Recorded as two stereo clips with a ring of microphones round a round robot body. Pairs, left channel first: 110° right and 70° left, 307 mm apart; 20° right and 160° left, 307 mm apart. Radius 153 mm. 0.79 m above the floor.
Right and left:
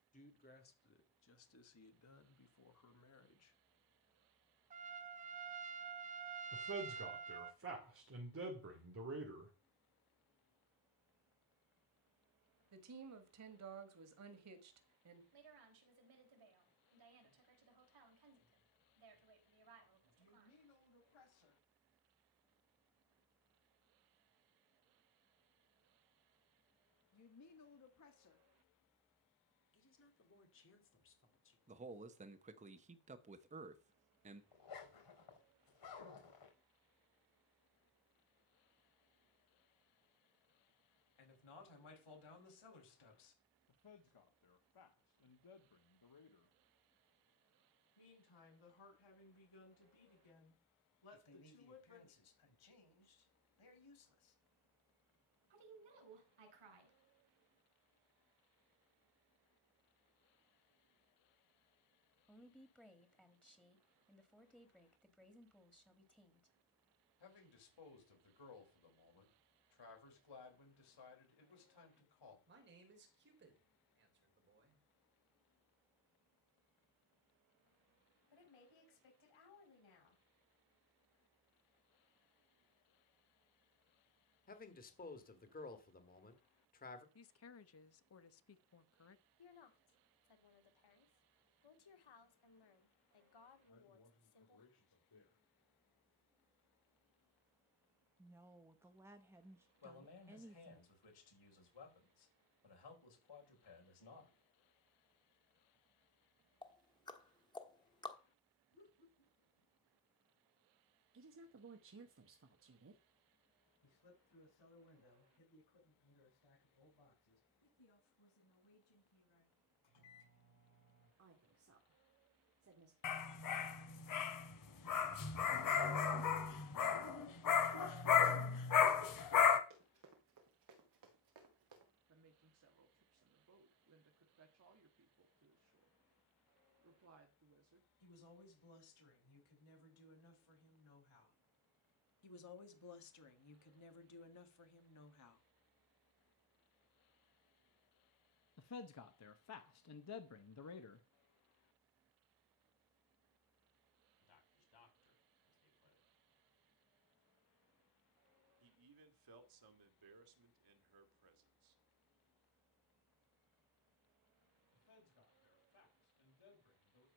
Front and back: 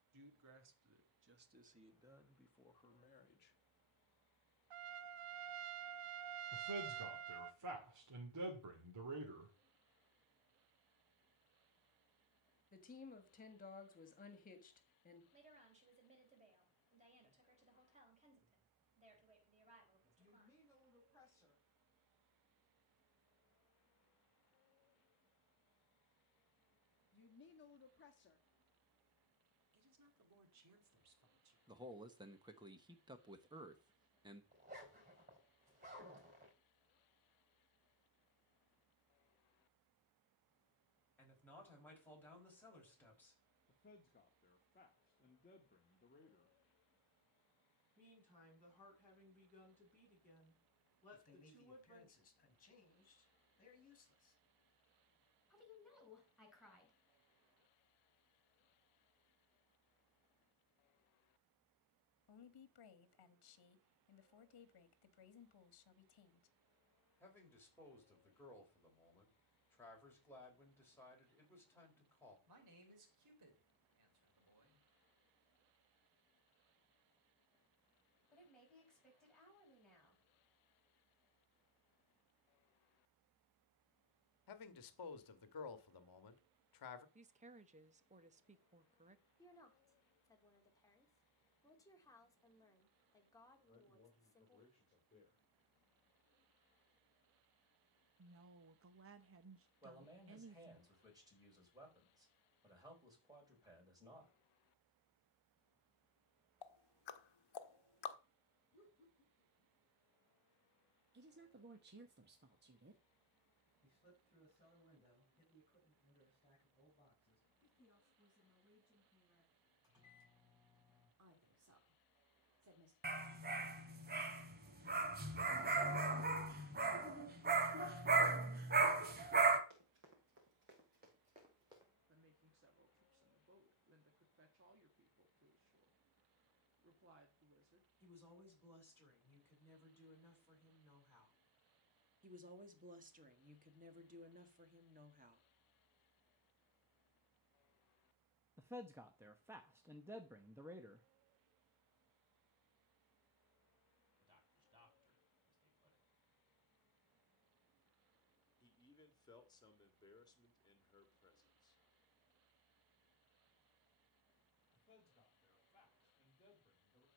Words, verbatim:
Jude grasped it, just as he had done before her marriage. The feds got there fast and dead-brained the raider. The team of ten dogs was unhitched and... Later on, she was admitted to bail, and Diana took her to the hotel in Kensington, there to wait for the arrival of Mister Klein. You need no one to press her. You need no one to press her. It is not the Lord Chancellor's fault. The hole is then quickly heaped up with earth, and... And if not, I might fall down the cellar steps. The feds got there fast and dead-brained the raider. Meantime, the heart having begun to beat again, left the two at the appearances unchanged, they are useless. How do you know? I cried. Only be brave, added she. And before daybreak, the brazen bulls shall be tamed. Having disposed of the girl for the moment, Travers Gladwin decided it was time to call. My name is Cupid, answered the boy. But it may be expected hourly now. Having disposed of the girl for the moment, Travers... These carriages, or to speak more correct... Fear not, said one of the parents. Go to your house and learn that God rewards the simple... No, the lad hadn't Well, done a man anything. has hands with which to use as weapons, but a helpless quadruped is not. It is not the Lord Chancellor's fault, Judith. He slipped through a cellar window, hid the equipment under a stack of old boxes. Pythias was in a raging fever. I think so, said Miss By making several trips in the boat, Linda could fetch all your people to the shore, replied the wizard. He was always blustering. You could never do enough for him, nohow. He was always blustering. You could never do enough for him, nohow. The feds got there fast and dead-brained the raider. Doctor's doctor, as they put it. He even felt some embarrassment in her presence. The feds got there fast and dead-brained the raider.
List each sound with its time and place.
0.1 s a man speaking: 175° right, 2.5 m; by 3.6 s 75° right, 1.9 m
4.7 s a trumpet: 135° left, 0.7 m
6.5 s a man speaking: 120° left, 2 m
12.7 s a woman speaking: 40° left, 1.8 m
15.3 s a woman speaking: 85° left, 4 m
20.2 s a woman speaking: 105° right, 6 m
27.1 s a woman speaking: 75° right, 1.5 m
29.7 s a woman speaking: 165° right, 2.5 m
31.7 s a man speaking: 100° left, 0.9 m
34.5 s a zipper: 135° right, 4.5 m
41.2 s a man speaking: 105° right, 5 m
43.7 s a man speaking: 85° right, 1.4 m
48.0 s a woman speaking: 105° right, 7 m
51.1 s a man speaking: 90° right, 4.5 m
55.5 s a woman speaking: 70° left, 4 m
62.3 s a woman speaking: 25° right, 1.3 m
67.2 s a man speaking: 105° right, 4.5 m
72.5 s a man speaking: 125° left, 3.5 m
78.3 s a woman speaking: 110° right, 6 m
84.5 s a man speaking: 50° right, 1.3 m
87.2 s a woman speaking: 140° right, 0.9 m
89.4 s a woman speaking: 100° right, 1.9 m
93.7 s a man speaking: 90° right, 3.5 m
98.2 s a woman speaking: 145° left, 0.8 m
99.8 s a man speaking: 125° right, 4.5 m
106.6 s ticking: 35° right, 1.1 m
108.7 s laughter: 120° right, 6.5 m
111.1 s a woman speaking: 105° left, 1.0 m
113.8 s a man speaking: 95° right, 6.5 m
117.6 s a woman speaking: 120° right, 7 m
119.8 s a microwave: 120° right, 7 m
121.2 s a woman speaking: 115° left, 2 m
123.0 s a dog barking: 140° right, 1.5 m
129.7 s running footsteps: 120° left, 4 m; by 131.9 s 75° left, 3.5 m
132.1 s a woman speaking: 110° left, 1.7 m
138.0 s a woman speaking: 105° right, 7.5 m
142.2 s a woman speaking: 140° right, 1.7 m
148.6 s a man speaking: 120° right, 0.8 m
154.2 s a man speaking: 125° right, 5 m
158.6 s a man speaking: 55° left, 1.7 m
164.7 s a man speaking: 95° right, 3 m